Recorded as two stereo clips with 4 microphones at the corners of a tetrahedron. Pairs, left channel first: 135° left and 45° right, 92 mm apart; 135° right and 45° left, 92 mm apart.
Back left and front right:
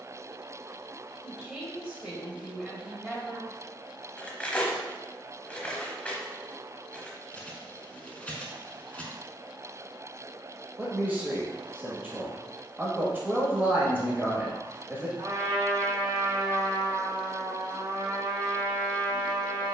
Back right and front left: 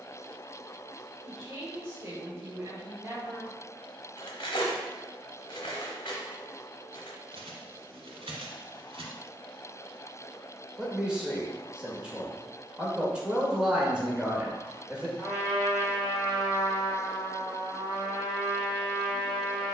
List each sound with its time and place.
1.2 s a woman speaking: 20° left, 1.6 m
4.2 s cutlery clinking: 150° right, 0.9 m
7.3 s a bird: 60° left, 0.8 m
10.8 s a man speaking: 25° right, 1.1 m
15.2 s a trumpet: 40° right, 1.8 m